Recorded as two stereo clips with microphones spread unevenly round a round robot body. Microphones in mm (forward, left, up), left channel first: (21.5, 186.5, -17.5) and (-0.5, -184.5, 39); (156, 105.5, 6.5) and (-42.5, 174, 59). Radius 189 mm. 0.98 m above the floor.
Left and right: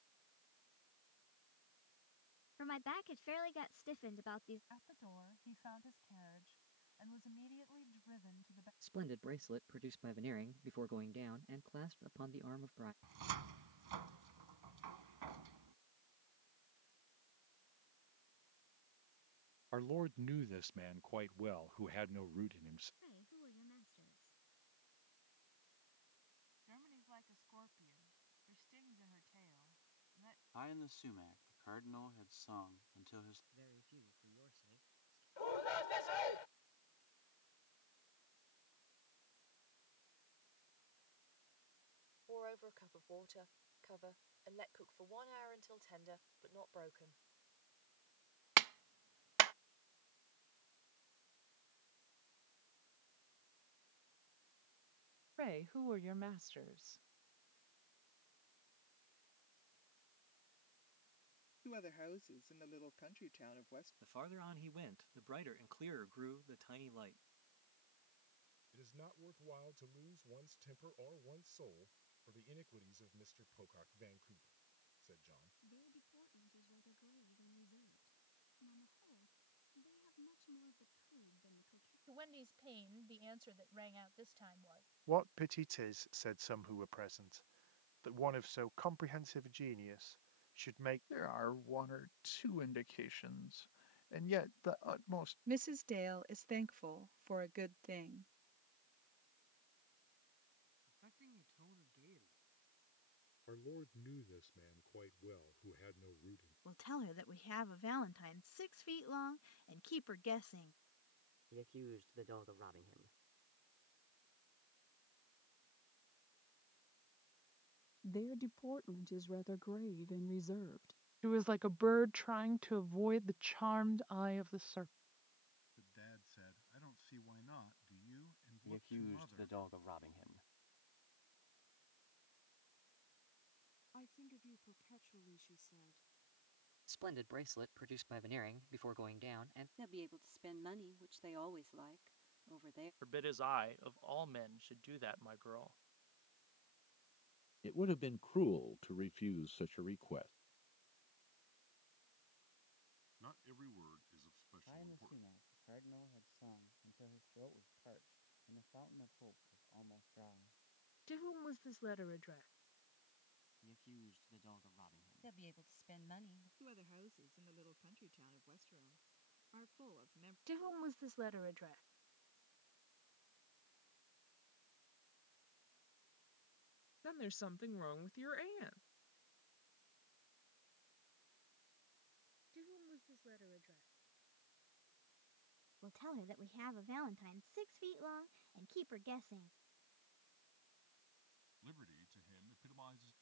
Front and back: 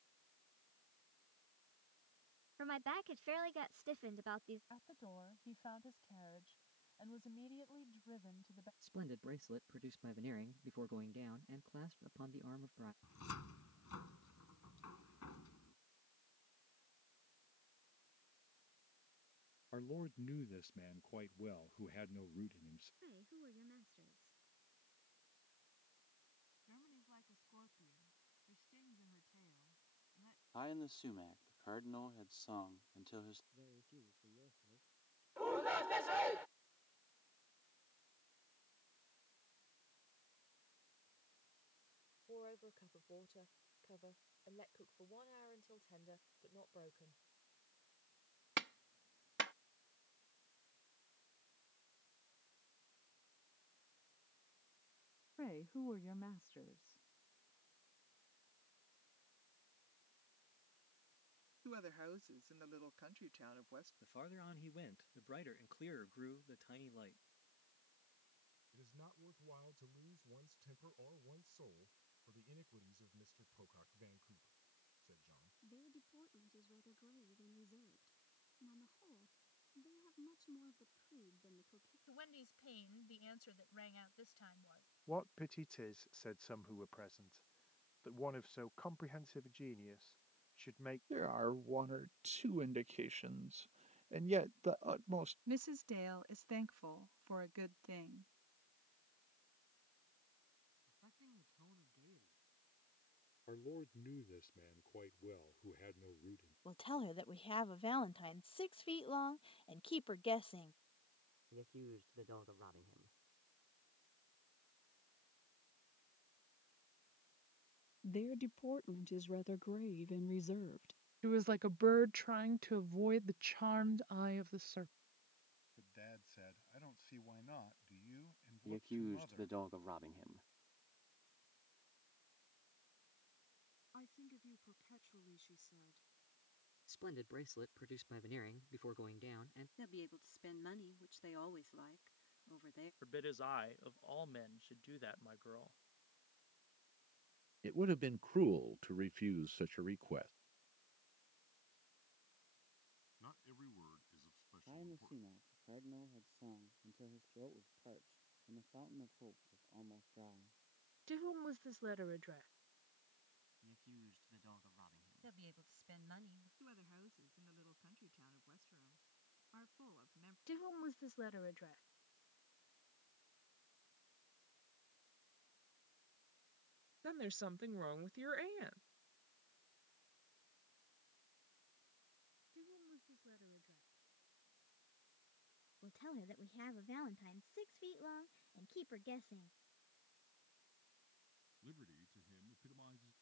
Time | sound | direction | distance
2.6 | a woman speaking | 140° left | ?
4.7 | a woman speaking | 50° left | ?
8.8 | a man speaking | 155° right | ?
13.0 | a cupboard door | 70° right | ?
19.7 | a man speaking | 60° right | ?
23.0 | a woman speaking | 130° left | ?
26.7 | a woman speaking | 60° right | ?
30.5 | a man speaking | 50° left | ?
33.5 | a man speaking | 125° right | ?
35.4 | a shout | 80° left | ?
42.3 | a woman speaking | 90° right | ?
48.6 | a clap | 140° right | ?
55.4 | a woman speaking | 95° right | ?
61.6 | a woman speaking | 155° left | ?
64.0 | a man speaking | 45° right | ?
68.7 | a man speaking | 155° right | ?
75.6 | a woman speaking | 55° left | ?
82.1 | a woman speaking | 15° right | ?
85.1 | a man speaking | 90° right | ?
91.1 | a man speaking | 90° left | ?
95.5 | a woman speaking | 165° right | ?
100.9 | a man speaking | 155° right | ?
103.5 | a man speaking | 30° left | ?
106.7 | a woman speaking | 40° left | ?
111.5 | a man speaking | 155° right | ?
118.0 | a woman speaking | 15° left | ?
121.2 | a woman speaking | 165° left | ?
125.8 | a man speaking | 30° left | ?
128.7 | a man speaking | 85° left | ?
133.9 | a woman speaking | 15° left | ?
136.9 | a man speaking | 60° right | ?
139.8 | a woman speaking | 15° right | ?
143.0 | a man speaking | 45° right | ?
147.6 | a man speaking | 120° left | ?
153.2 | a man speaking | 35° right | ?
154.7 | a man speaking | 100° left | ?
161.1 | a woman speaking | 130° left | ?
163.6 | a man speaking | 160° left | ?
165.2 | a woman speaking | 160° left | ?
166.6 | a woman speaking | 165° right | ?
170.5 | a woman speaking | 40° right | ?
177.0 | a woman speaking | 130° left | ?
182.5 | a woman speaking | 160° right | ?
185.8 | a woman speaking | 40° right | ?
191.6 | a man speaking | 140° right | ?